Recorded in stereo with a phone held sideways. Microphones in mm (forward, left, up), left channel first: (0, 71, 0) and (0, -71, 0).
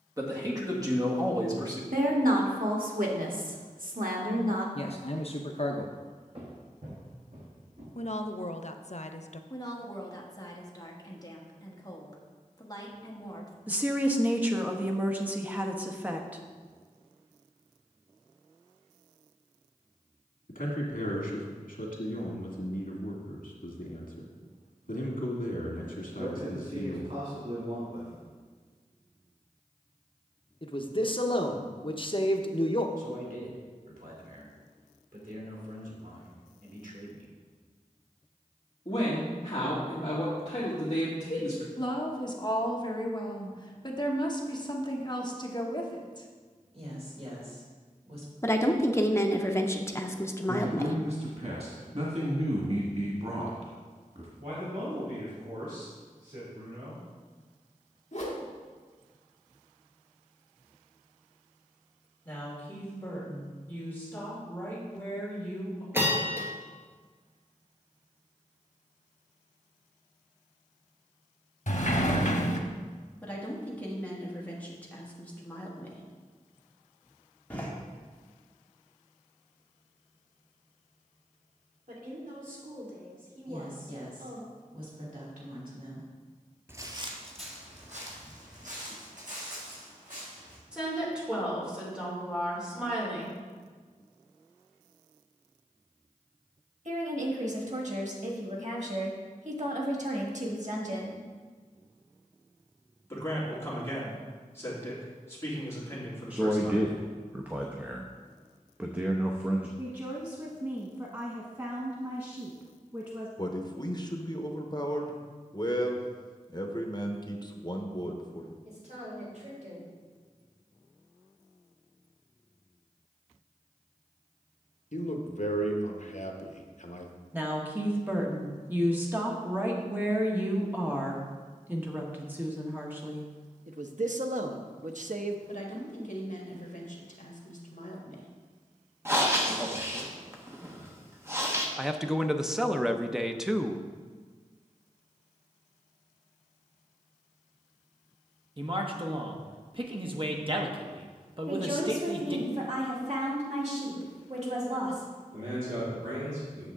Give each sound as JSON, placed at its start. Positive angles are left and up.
{"t": 0.2, "sound": "a man speaking", "side_deg": -25, "distance_m": 1.7}
{"t": 1.9, "sound": "a woman speaking", "side_deg": -80, "distance_m": 1.4}
{"t": 4.8, "sound": "a man speaking", "side_deg": 45, "distance_m": 0.5}
{"t": 6.3, "sound": "footsteps", "side_deg": -45, "distance_m": 2.5}
{"t": 8.0, "sound": "a woman speaking", "side_deg": 55, "distance_m": 0.5}
{"t": 9.5, "sound": "a woman speaking", "side_deg": 25, "distance_m": 1.4}
{"t": 13.7, "sound": "a woman speaking", "side_deg": -10, "distance_m": 0.9}
{"t": 20.5, "sound": "a man speaking", "side_deg": 75, "distance_m": 1.9}
{"t": 26.1, "sound": "a man speaking", "side_deg": -55, "distance_m": 2.5}
{"t": 30.6, "sound": "a man speaking", "side_deg": 40, "distance_m": 0.8}
{"t": 33.0, "sound": "a man speaking", "side_deg": -75, "distance_m": 2.5}
{"t": 38.9, "sound": "a man speaking", "side_deg": 35, "distance_m": 1.6}
{"t": 41.8, "sound": "a woman speaking", "side_deg": 30, "distance_m": 1.2}
{"t": 46.7, "sound": "a woman speaking", "side_deg": -45, "distance_m": 3.0}
{"t": 48.4, "sound": "a woman speaking", "side_deg": 20, "distance_m": 0.6}
{"t": 50.5, "sound": "a man speaking", "side_deg": -50, "distance_m": 1.4}
{"t": 54.4, "sound": "a man speaking", "side_deg": -70, "distance_m": 2.5}
{"t": 58.1, "sound": "a whoosh", "side_deg": 55, "distance_m": 1.5}
{"t": 62.2, "sound": "a woman speaking", "side_deg": 15, "distance_m": 3.0}
{"t": 65.9, "sound": "a bell", "side_deg": -15, "distance_m": 2.5}
{"t": 71.7, "sound": "a sliding door", "side_deg": 60, "distance_m": 0.8}
{"t": 73.2, "sound": "a woman speaking", "side_deg": 10, "distance_m": 1.5}
{"t": 77.5, "sound": "a door slam", "side_deg": 10, "distance_m": 1.7}
{"t": 81.9, "sound": "a woman speaking", "side_deg": -80, "distance_m": 2.5}
{"t": 83.5, "sound": "a woman speaking", "side_deg": -70, "distance_m": 3.0}
{"t": 86.7, "sound": "footsteps", "side_deg": -20, "distance_m": 0.9}
{"t": 90.7, "sound": "a woman speaking", "side_deg": -5, "distance_m": 2.5}
{"t": 96.8, "sound": "a woman speaking", "side_deg": -55, "distance_m": 1.6}
{"t": 103.1, "sound": "a man speaking", "side_deg": 20, "distance_m": 2.5}
{"t": 106.3, "sound": "a man speaking", "side_deg": -10, "distance_m": 0.6}
{"t": 109.8, "sound": "a woman speaking", "side_deg": -25, "distance_m": 1.0}
{"t": 113.4, "sound": "a man speaking", "side_deg": 30, "distance_m": 0.9}
{"t": 118.6, "sound": "a woman speaking", "side_deg": -60, "distance_m": 4.0}
{"t": 124.9, "sound": "a man speaking", "side_deg": 60, "distance_m": 0.9}
{"t": 127.3, "sound": "a woman speaking", "side_deg": -15, "distance_m": 1.4}
{"t": 133.7, "sound": "a man speaking", "side_deg": -60, "distance_m": 0.7}
{"t": 135.5, "sound": "a woman speaking", "side_deg": 65, "distance_m": 1.6}
{"t": 139.1, "sound": "breathing", "side_deg": -15, "distance_m": 1.0}
{"t": 141.8, "sound": "a man speaking", "side_deg": -5, "distance_m": 0.5}
{"t": 148.6, "sound": "a man speaking", "side_deg": -40, "distance_m": 1.0}
{"t": 151.5, "sound": "a woman speaking", "side_deg": -55, "distance_m": 2.5}
{"t": 155.3, "sound": "a man speaking", "side_deg": -70, "distance_m": 2.5}